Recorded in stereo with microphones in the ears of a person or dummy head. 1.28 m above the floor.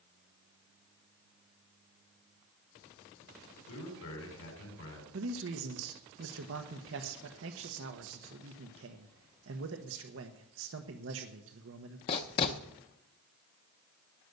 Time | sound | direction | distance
3.7 | a man speaking | 85° left | 5.5 m
5.1 | a man speaking | 70° right (ahead or behind) | 1.2 m
12.1 | writing | 25° left (ahead or behind) | 0.7 m